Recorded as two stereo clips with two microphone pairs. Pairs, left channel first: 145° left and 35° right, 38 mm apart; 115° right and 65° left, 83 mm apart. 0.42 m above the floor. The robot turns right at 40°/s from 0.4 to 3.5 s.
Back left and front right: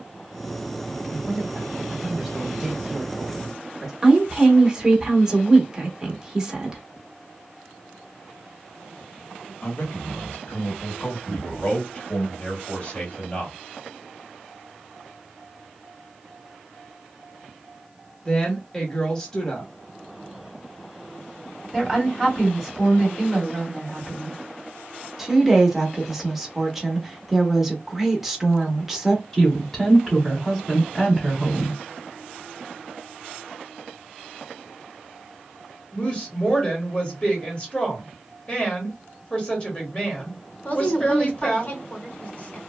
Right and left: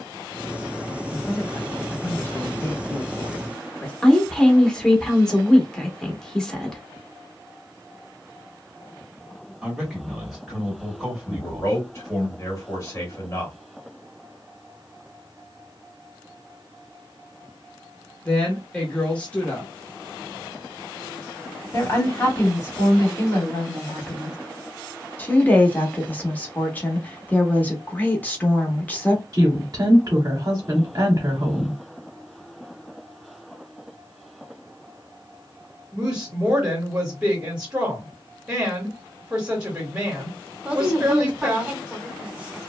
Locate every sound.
1.1 s a man speaking: 170° right, 1.1 m; by 3.9 s 70° right, 1.1 m
4.0 s a woman speaking: 40° right, 0.7 m
9.6 s a man speaking: 155° left, 1.7 m
11.3 s a man speaking: 160° right, 1.8 m
18.2 s a woman speaking: 160° right, 0.8 m
21.7 s a woman speaking: 115° right, 1.6 m
25.2 s a woman speaking: 90° right, 0.7 m
29.3 s a woman speaking: 65° left, 1.0 m
35.9 s a woman speaking: 130° left, 1.3 m
40.6 s a woman speaking: 140° left, 1.0 m